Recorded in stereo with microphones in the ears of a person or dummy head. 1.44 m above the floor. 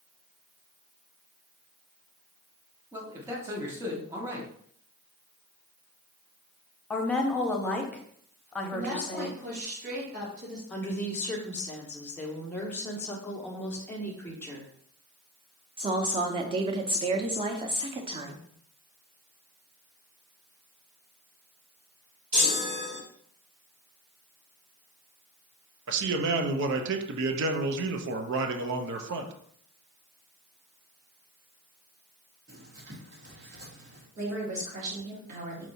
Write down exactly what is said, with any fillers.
Well, if that's understood, all right. Are men all alike? I heard you say. That's pushed straight up to the... Under these circumstances, they will nurse and suckle almost any creature. Saul saw that David had spared his life a second time. I see a man in what I take to be a general's uniform riding along their front. Labor was crushing him hourly.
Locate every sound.
2.9 s a man speaking: 15° right (ahead or behind), 1.3 m
6.9 s a woman speaking: 5° left (ahead or behind), 0.8 m
8.7 s a woman speaking: 40° right (ahead or behind), 2.5 m
10.7 s a woman speaking: 15° left (ahead or behind), 1.1 m
15.8 s a woman speaking: 30° right (ahead or behind), 0.7 m
22.3 s a chime: 50° right (ahead or behind), 2.5 m
25.9 s a man speaking: 65° right (ahead or behind), 0.7 m
32.5 s writing: 50° right (ahead or behind), 1.6 m
34.2 s a woman speaking: 40° right (ahead or behind), 2.5 m